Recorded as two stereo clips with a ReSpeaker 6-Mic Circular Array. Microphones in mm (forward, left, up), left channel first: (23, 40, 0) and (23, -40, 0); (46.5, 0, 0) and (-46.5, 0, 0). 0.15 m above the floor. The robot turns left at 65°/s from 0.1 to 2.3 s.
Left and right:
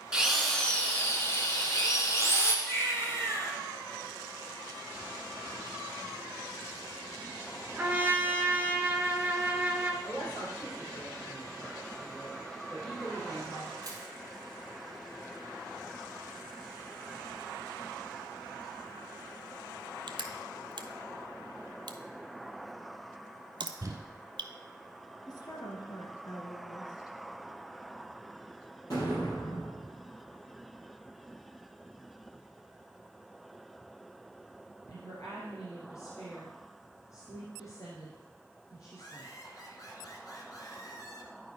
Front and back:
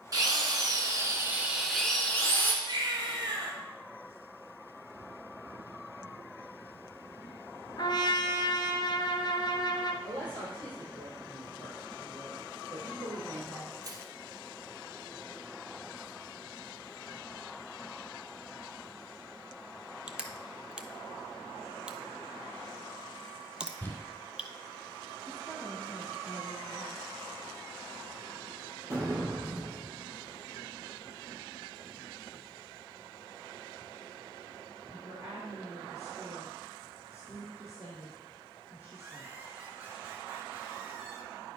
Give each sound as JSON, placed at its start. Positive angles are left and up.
{"t": 0.1, "sound": "a drill", "azimuth_deg": -160, "distance_m": 2.0}
{"t": 2.6, "sound": "a baby crying", "azimuth_deg": 145, "distance_m": 2.0}
{"t": 7.8, "sound": "a trumpet", "azimuth_deg": -25, "distance_m": 1.0}
{"t": 10.0, "sound": "a woman speaking", "azimuth_deg": 150, "distance_m": 4.5}
{"t": 13.8, "sound": "crushing", "azimuth_deg": -130, "distance_m": 1.6}
{"t": 20.1, "sound": "crushing", "azimuth_deg": -100, "distance_m": 0.7}
{"t": 23.8, "sound": "crumpling", "azimuth_deg": -65, "distance_m": 1.2}
{"t": 25.3, "sound": "a woman speaking", "azimuth_deg": 95, "distance_m": 2.0}
{"t": 28.9, "sound": "an explosion", "azimuth_deg": 130, "distance_m": 4.5}
{"t": 34.9, "sound": "a woman speaking", "azimuth_deg": 130, "distance_m": 2.5}
{"t": 38.9, "sound": "laughter", "azimuth_deg": 120, "distance_m": 3.0}